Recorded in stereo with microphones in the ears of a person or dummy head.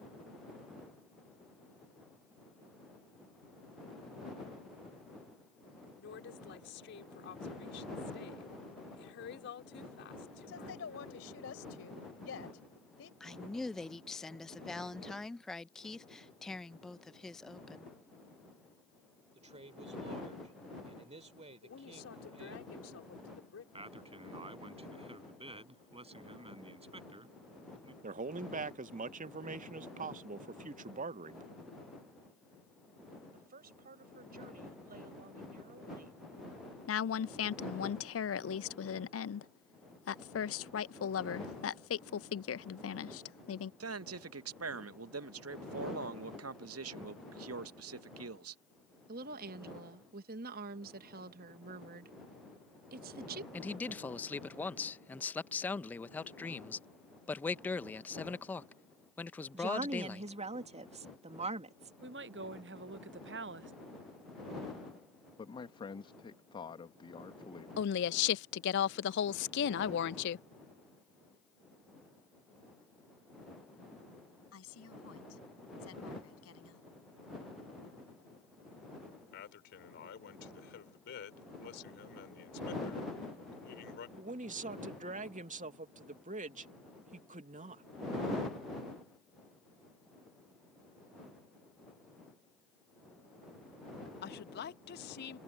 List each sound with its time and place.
6.0 s a woman speaking: 65° left (ahead or behind)
10.5 s a woman speaking: 80° left
13.2 s a woman speaking: centre (ahead or behind)
19.4 s a man speaking: 30° right (ahead or behind)
21.6 s a woman speaking: 80° left
23.7 s a man speaking: 30° right (ahead or behind)
28.0 s a man speaking: 35° right (ahead or behind)
33.3 s a woman speaking: 45° right (ahead or behind)
36.9 s a woman speaking: 70° left (ahead or behind)
43.8 s a man speaking: 80° right
49.1 s a woman speaking: 55° right (ahead or behind)
53.5 s a man speaking: 10° left (ahead or behind)
59.5 s a woman speaking: 30° right (ahead or behind)
62.0 s a woman speaking: 55° right (ahead or behind)
65.4 s a man speaking: 25° left (ahead or behind)
67.8 s a woman speaking: 65° left (ahead or behind)
74.5 s a woman speaking: 90° left
79.3 s a man speaking: 65° left (ahead or behind)
84.2 s a woman speaking: 35° right (ahead or behind)
94.2 s a woman speaking: 55° left (ahead or behind)